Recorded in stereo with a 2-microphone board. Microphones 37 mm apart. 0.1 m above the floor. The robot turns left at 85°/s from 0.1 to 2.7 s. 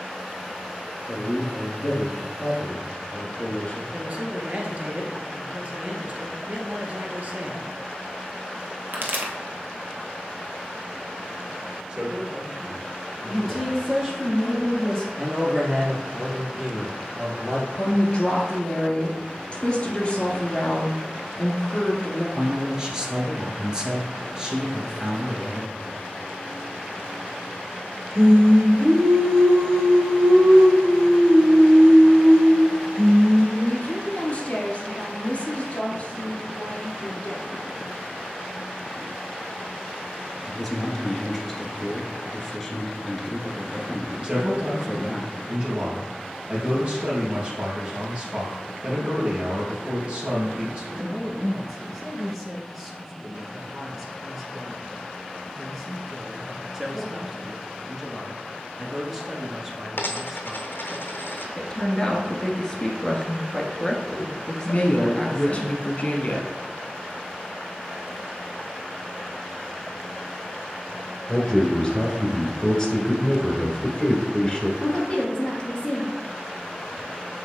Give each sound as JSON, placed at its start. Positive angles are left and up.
{"t": 1.1, "sound": "a man speaking", "azimuth_deg": 175, "distance_m": 1.7}
{"t": 3.9, "sound": "a man speaking", "side_deg": -45, "distance_m": 1.6}
{"t": 8.9, "sound": "a pop", "side_deg": -50, "distance_m": 1.4}
{"t": 11.9, "sound": "a man speaking", "side_deg": -35, "distance_m": 1.9}
{"t": 13.3, "sound": "a woman speaking", "side_deg": -10, "distance_m": 2.5}
{"t": 15.2, "sound": "a man speaking", "side_deg": -20, "distance_m": 2.5}
{"t": 17.8, "sound": "a woman speaking", "side_deg": 25, "distance_m": 1.7}
{"t": 22.4, "sound": "a man speaking", "side_deg": -20, "distance_m": 1.5}
{"t": 28.1, "sound": "singing", "side_deg": -70, "distance_m": 2.5}
{"t": 33.5, "sound": "a woman speaking", "side_deg": 35, "distance_m": 1.5}
{"t": 40.5, "sound": "a man speaking", "side_deg": 0, "distance_m": 1.3}
{"t": 44.2, "sound": "a man speaking", "side_deg": -30, "distance_m": 2.5}
{"t": 50.9, "sound": "a man speaking", "side_deg": -5, "distance_m": 1.6}
{"t": 56.7, "sound": "a man speaking", "side_deg": -15, "distance_m": 1.2}
{"t": 60.0, "sound": "a dropped coin", "side_deg": 70, "distance_m": 0.7}
{"t": 61.6, "sound": "a woman speaking", "side_deg": 15, "distance_m": 1.3}
{"t": 64.7, "sound": "a woman speaking", "side_deg": 35, "distance_m": 1.6}
{"t": 71.3, "sound": "a man speaking", "side_deg": 15, "distance_m": 1.3}
{"t": 74.8, "sound": "a woman speaking", "side_deg": 20, "distance_m": 2.0}